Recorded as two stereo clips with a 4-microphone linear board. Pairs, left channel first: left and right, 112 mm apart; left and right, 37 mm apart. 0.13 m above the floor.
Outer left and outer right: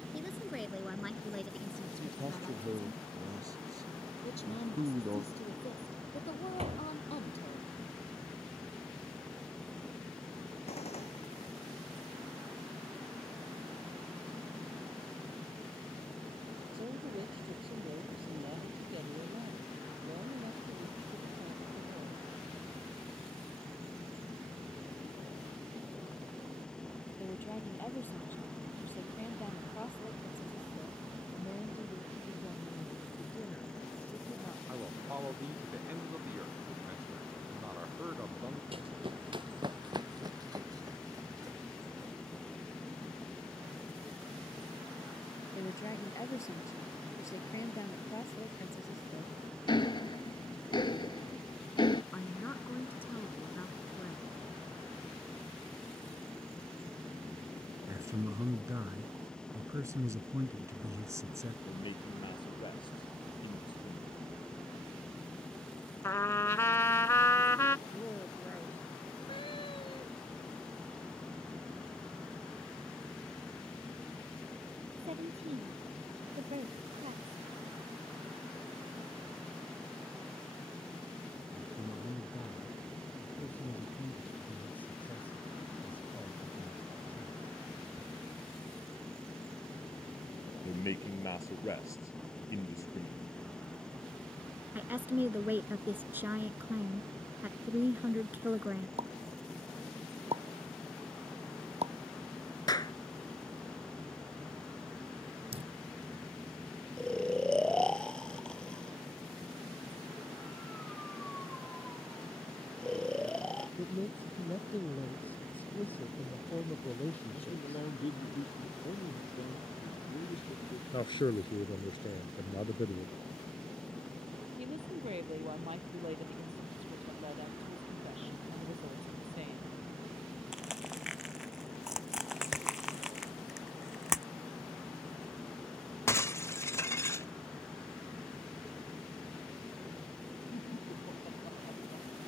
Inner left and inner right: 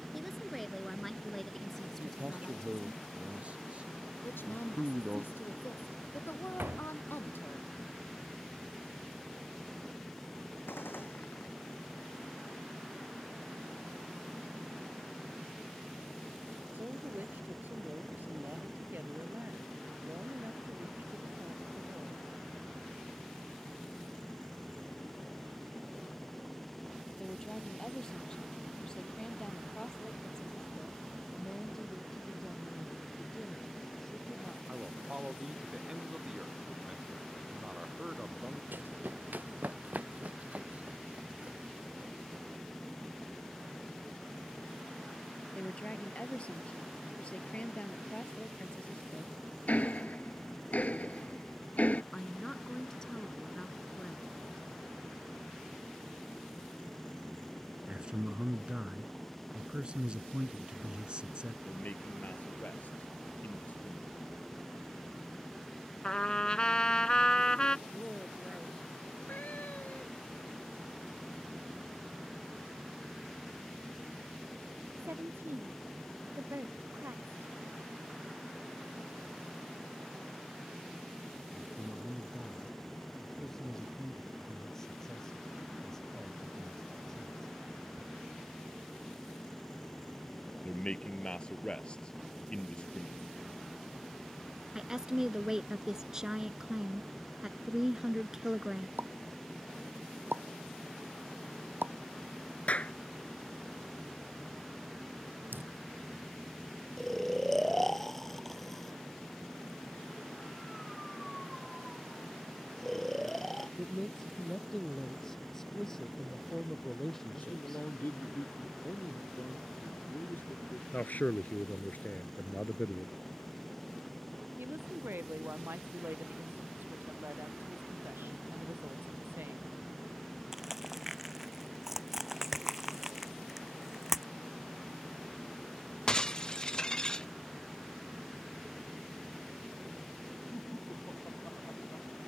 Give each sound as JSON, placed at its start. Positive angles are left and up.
{"t": 0.1, "sound": "a woman speaking", "side_deg": -5}
{"t": 2.0, "sound": "a man speaking", "side_deg": -35}
{"t": 4.2, "sound": "a woman speaking", "side_deg": 75}
{"t": 6.6, "sound": "a door slam", "side_deg": -75}
{"t": 10.7, "sound": "a gunshot", "side_deg": 80}
{"t": 16.7, "sound": "a woman speaking", "side_deg": -55}
{"t": 27.2, "sound": "a woman speaking", "side_deg": 15}
{"t": 31.3, "sound": "a woman speaking", "side_deg": 15}
{"t": 34.7, "sound": "a man speaking", "side_deg": -15}
{"t": 38.7, "sound": "running footsteps", "side_deg": -60}
{"t": 45.5, "sound": "a woman speaking", "side_deg": 30}
{"t": 49.7, "sound": "ticking", "side_deg": 45}
{"t": 52.1, "sound": "a woman speaking", "side_deg": 20}
{"t": 57.9, "sound": "a man speaking", "side_deg": -30}
{"t": 61.6, "sound": "a man speaking", "side_deg": 50}
{"t": 66.0, "sound": "a trumpet", "side_deg": 25}
{"t": 67.9, "sound": "a woman speaking", "side_deg": 20}
{"t": 69.2, "sound": "a cat meowing", "side_deg": 50}
{"t": 75.0, "sound": "a woman speaking", "side_deg": -80}
{"t": 81.5, "sound": "a man speaking", "side_deg": 15}
{"t": 88.0, "sound": "a thud", "side_deg": 85}
{"t": 90.6, "sound": "a man speaking", "side_deg": 30}
{"t": 94.8, "sound": "a woman speaking", "side_deg": -20}
{"t": 99.0, "sound": "a pop", "side_deg": -75}
{"t": 102.7, "sound": "a clap", "side_deg": 40}
{"t": 105.5, "sound": "dripping", "side_deg": -65}
{"t": 107.0, "sound": "snoring", "side_deg": 10}
{"t": 113.8, "sound": "a man speaking", "side_deg": 15}
{"t": 117.3, "sound": "a man speaking", "side_deg": 65}
{"t": 120.9, "sound": "a man speaking", "side_deg": 50}
{"t": 124.6, "sound": "a woman speaking", "side_deg": -85}
{"t": 130.5, "sound": "crushing", "side_deg": -5}
{"t": 136.1, "sound": "breaking glass", "side_deg": 25}
{"t": 140.5, "sound": "laughter", "side_deg": 70}